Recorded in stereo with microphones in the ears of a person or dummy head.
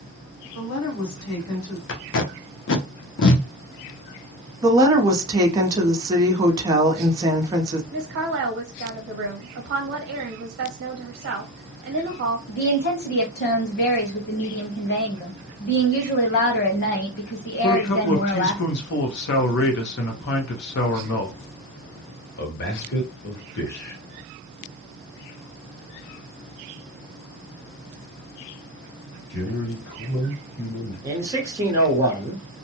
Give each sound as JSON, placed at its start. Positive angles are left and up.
{"t": 0.5, "sound": "a woman speaking", "side_deg": 70, "distance_m": 1.6}
{"t": 1.9, "sound": "tape being pulled", "side_deg": 60, "distance_m": 0.6}
{"t": 4.6, "sound": "a woman speaking", "side_deg": -20, "distance_m": 0.7}
{"t": 7.9, "sound": "a woman speaking", "side_deg": -60, "distance_m": 0.9}
{"t": 12.5, "sound": "a woman speaking", "side_deg": 50, "distance_m": 0.9}
{"t": 17.6, "sound": "a man speaking", "side_deg": 55, "distance_m": 0.9}
{"t": 22.4, "sound": "a man speaking", "side_deg": 50, "distance_m": 1.3}
{"t": 29.3, "sound": "a man speaking", "side_deg": 55, "distance_m": 1.6}
{"t": 31.0, "sound": "a man speaking", "side_deg": -20, "distance_m": 0.8}